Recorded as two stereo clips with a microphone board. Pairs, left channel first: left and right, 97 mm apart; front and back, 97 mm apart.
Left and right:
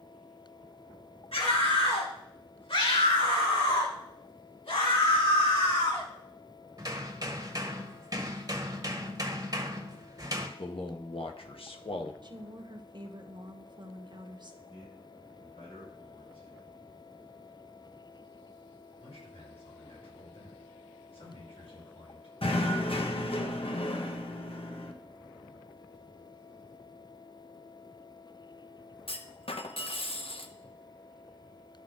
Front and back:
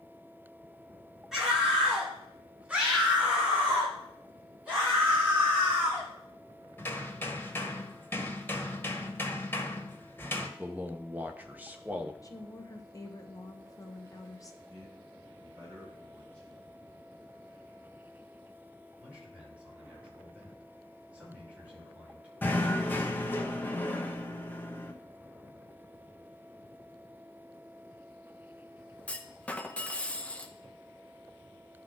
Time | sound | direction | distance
1.3 | a scream | 95° left | 4.5 m
6.8 | hammering | 60° right | 1.4 m
10.6 | a man speaking | 105° left | 1.1 m
12.2 | a woman speaking | 50° right | 0.9 m
14.7 | a man speaking | 115° left | 6.5 m
19.0 | a man speaking | 100° left | 5 m
22.4 | knocking | 70° left | 1.0 m
29.1 | a clunk | 75° left | 0.8 m